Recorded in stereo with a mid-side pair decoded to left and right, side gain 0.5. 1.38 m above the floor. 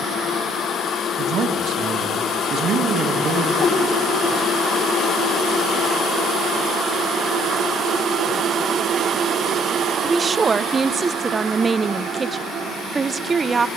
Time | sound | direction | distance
1.2 | a man speaking | 60° right | 2 m
3.6 | a whoosh | 65° left | 5.5 m
10.0 | a woman speaking | 30° right | 0.5 m